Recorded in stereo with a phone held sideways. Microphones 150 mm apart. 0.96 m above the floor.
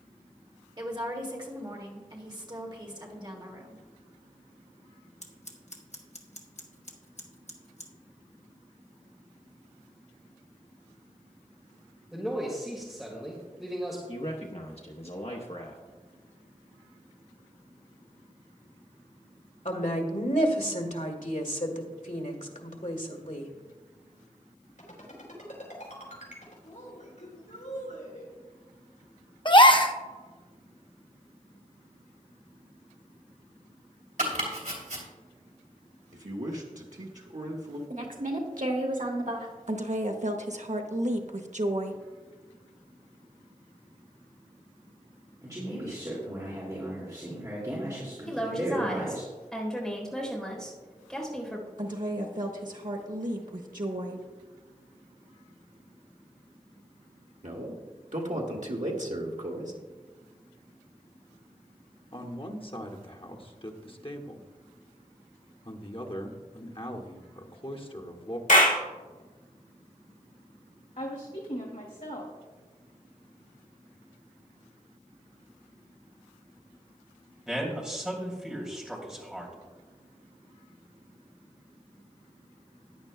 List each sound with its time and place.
0.8 s a woman speaking: 35° right (ahead or behind), 2 m
5.2 s scissors: 55° left (ahead or behind), 1.1 m
12.1 s a man speaking: 5° right (ahead or behind), 1.7 m
14.1 s a man speaking: 45° left (ahead or behind), 0.9 m
19.6 s a woman speaking: 60° left (ahead or behind), 1.7 m
24.8 s a ringtone: 65° left (ahead or behind), 4.5 m
26.6 s a woman speaking: 65° left (ahead or behind), 3 m
29.4 s a gasp: 35° left (ahead or behind), 0.7 m
34.2 s chopping: 75° right (ahead or behind), 2.5 m
36.1 s a man speaking: 60° right (ahead or behind), 1.2 m
37.9 s a woman speaking: 75° right (ahead or behind), 2 m
39.7 s a woman speaking: 60° right (ahead or behind), 1.0 m
45.4 s a man speaking: 25° right (ahead or behind), 2.5 m
48.3 s a woman speaking: 5° left (ahead or behind), 3.5 m
51.8 s a woman speaking: 70° right (ahead or behind), 1.1 m
57.4 s a man speaking: 65° right (ahead or behind), 1.8 m
62.1 s a man speaking: 40° left (ahead or behind), 1.1 m
68.5 s a clap: 75° left (ahead or behind), 1.4 m
71.0 s a woman speaking: 70° left (ahead or behind), 1.6 m
77.5 s a man speaking: 5° right (ahead or behind), 2.5 m